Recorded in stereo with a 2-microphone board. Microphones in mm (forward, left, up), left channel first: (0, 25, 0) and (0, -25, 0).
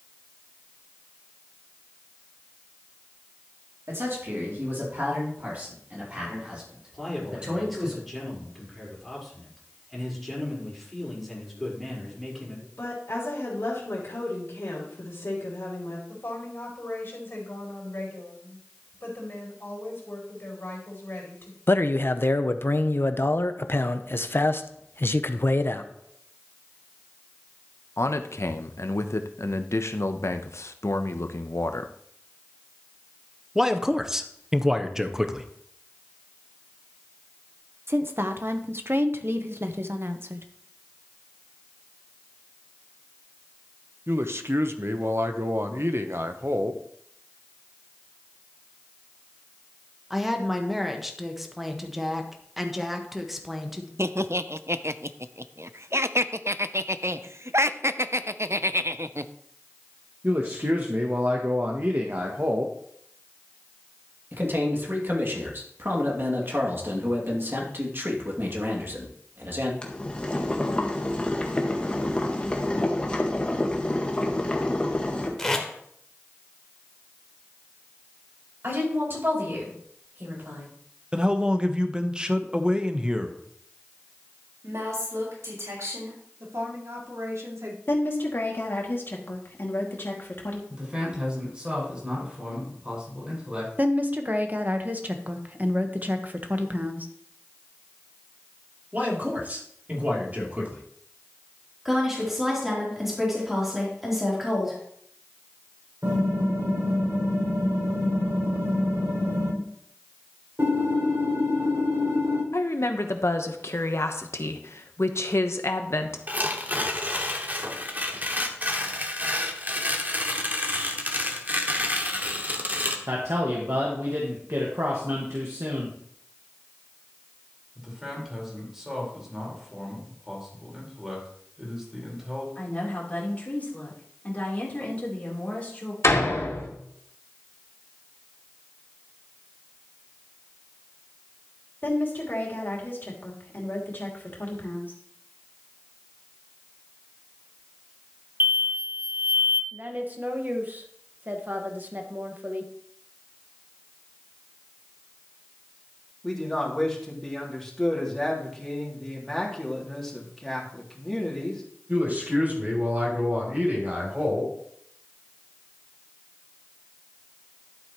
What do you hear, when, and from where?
3.9 s a man speaking: 60° right (ahead or behind), 3 m; by 7.9 s 15° right (ahead or behind), 5 m
6.9 s a man speaking: centre (ahead or behind), 4.5 m
12.8 s a woman speaking: 65° left (ahead or behind), 3.5 m
16.1 s a woman speaking: 55° left (ahead or behind), 5 m
21.7 s a man speaking: 50° left (ahead or behind), 0.7 m
28.0 s a man speaking: 75° left (ahead or behind), 0.8 m
33.5 s a man speaking: 10° right (ahead or behind), 0.7 m
37.9 s a woman speaking: 55° right (ahead or behind), 0.9 m
44.1 s a man speaking: 60° right (ahead or behind), 0.8 m
50.1 s a woman speaking: 5° right (ahead or behind), 1.3 m
54.0 s laughter: 70° right (ahead or behind), 0.6 m
60.2 s a man speaking: 50° right (ahead or behind), 1.0 m
64.3 s a man speaking: 50° right (ahead or behind), 2.5 m
69.8 s boiling: 20° left (ahead or behind), 1.6 m
75.4 s tape being pulled: 10° left (ahead or behind), 1.7 m
78.6 s a woman speaking: 50° right (ahead or behind), 6 m
81.1 s a man speaking: 20° right (ahead or behind), 1.0 m
84.6 s a woman speaking: 90° right, 4.5 m
86.4 s a woman speaking: 90° right, 2.5 m
87.9 s a woman speaking: 55° left (ahead or behind), 2.5 m
90.7 s a man speaking: 20° right (ahead or behind), 6.5 m
93.8 s a woman speaking: 40° right (ahead or behind), 1.2 m
98.9 s a man speaking: 35° right (ahead or behind), 3 m
101.8 s a woman speaking: 5° right (ahead or behind), 3.5 m
106.0 s typing on a keyboard: 65° right (ahead or behind), 6 m
112.5 s a woman speaking: 70° left (ahead or behind), 1.1 m
116.3 s tearing paper: 40° right (ahead or behind), 1.2 m
123.1 s a man speaking: 75° right (ahead or behind), 1.7 m
127.8 s a man speaking: 10° right (ahead or behind), 4.5 m
132.6 s a woman speaking: 35° left (ahead or behind), 3.5 m
136.0 s a door slam: 80° left, 2.5 m
141.8 s a woman speaking: 45° left (ahead or behind), 2.5 m
148.4 s an explosion: 50° right (ahead or behind), 0.9 m
149.7 s a woman speaking: 40° right (ahead or behind), 1.5 m
156.2 s a man speaking: 5° left (ahead or behind), 2.5 m
161.9 s a man speaking: 40° right (ahead or behind), 3 m